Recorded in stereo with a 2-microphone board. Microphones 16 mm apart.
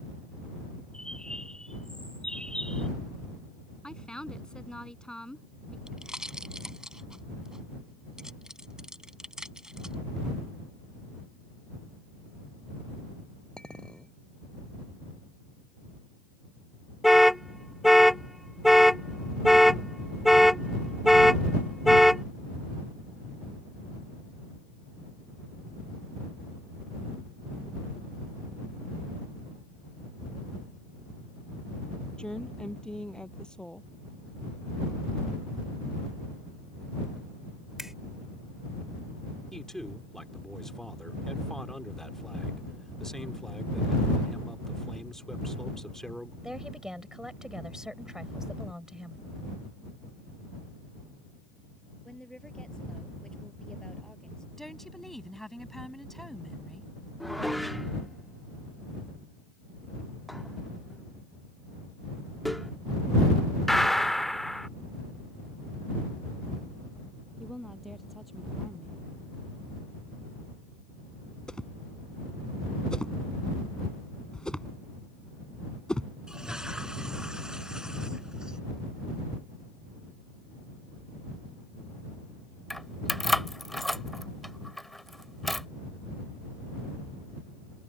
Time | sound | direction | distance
0.9 | a bird | 65° left (ahead or behind) | ?
3.8 | a woman speaking | 80° left | ?
5.9 | a pop | 65° right (ahead or behind) | ?
13.6 | a clink | 85° left | ?
17.0 | an alarm | 15° right (ahead or behind) | ?
32.2 | a woman speaking | 85° left | ?
37.8 | a finger snap | 20° right (ahead or behind) | ?
39.5 | a man speaking | 40° left (ahead or behind) | ?
46.4 | a woman speaking | 45° right (ahead or behind) | ?
52.0 | a woman speaking | 60° left (ahead or behind) | ?
54.5 | a woman speaking | 15° left (ahead or behind) | ?
57.2 | dishes clattering | 5° left (ahead or behind) | ?
63.7 | a gunshot | 25° left (ahead or behind) | ?
67.4 | a woman speaking | 5° left (ahead or behind) | ?
71.5 | a whoosh | 75° left (ahead or behind) | ?
76.3 | a toilet flushing | 70° right (ahead or behind) | ?
82.7 | keys jangling | 5° left (ahead or behind) | ?